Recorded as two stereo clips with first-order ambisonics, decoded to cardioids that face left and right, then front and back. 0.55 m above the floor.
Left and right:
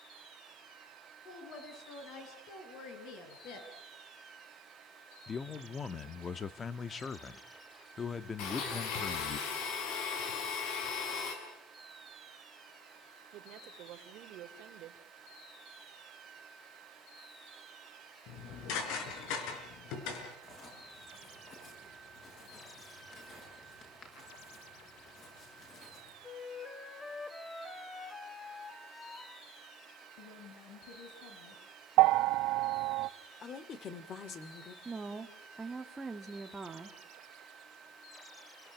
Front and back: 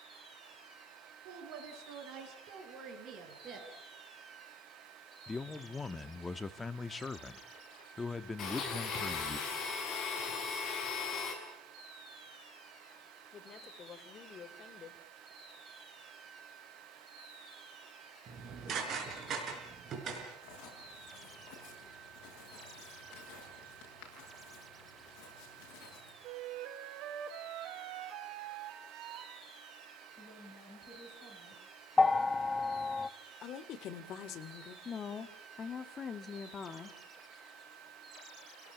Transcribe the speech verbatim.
Cold weather, snow and ice don't worry me a bit. The old woman was a family servant who had been with them for years. Hignetike was really offended. A lady can advise you, Ingrid. No, I have friends nearby.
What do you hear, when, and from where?
1.2 s a woman speaking: 150° left, 6.5 m; by 3.7 s 115° left, 6 m
5.3 s a man speaking: 55° left, 0.7 m
8.4 s a blender: 60° left, 6 m
13.3 s a woman speaking: 55° right, 2 m
18.3 s dishes clattering: 120° left, 5 m
20.4 s writing: 30° left, 8.5 m
26.2 s a flute: 160° left, 1.7 m
30.2 s a woman speaking: 80° left, 4 m
32.0 s a bell: 75° right, 0.6 m
33.4 s a woman speaking: 35° left, 1.9 m
34.9 s a woman speaking: 20° right, 1.3 m